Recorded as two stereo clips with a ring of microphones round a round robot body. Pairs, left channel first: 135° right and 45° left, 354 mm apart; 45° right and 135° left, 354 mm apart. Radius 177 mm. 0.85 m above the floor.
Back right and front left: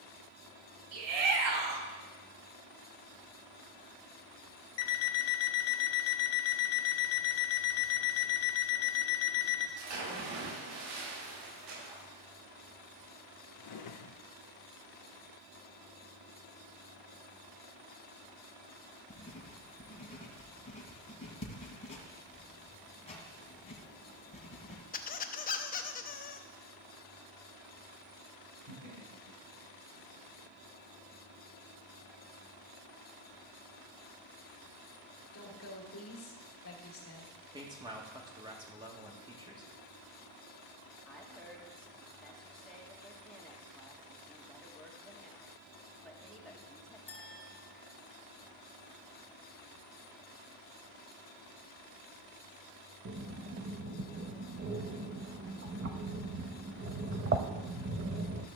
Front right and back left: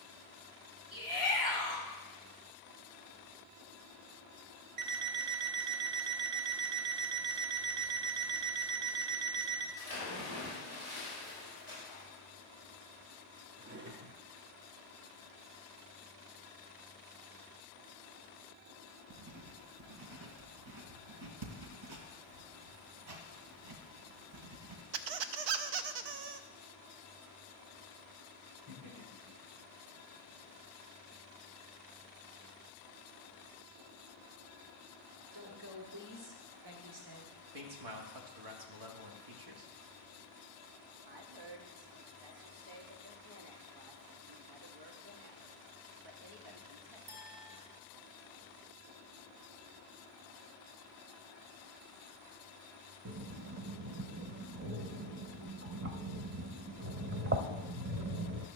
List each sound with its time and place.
0.9 s a shout: 75° left, 4 m
4.8 s an alarm clock: 175° left, 1.0 m
9.8 s a splash: 55° left, 6 m
13.6 s a drawer: 165° right, 0.7 m
19.1 s writing: 150° left, 1.8 m
24.9 s a squeak: 160° left, 0.6 m
28.7 s laughter: 50° left, 5.5 m
35.3 s a woman speaking: 170° left, 2 m
37.5 s a man speaking: 120° left, 1.6 m
41.1 s a woman speaking: 135° left, 1.8 m
47.1 s a clink: 150° left, 3.5 m
53.0 s breathing: 90° left, 0.8 m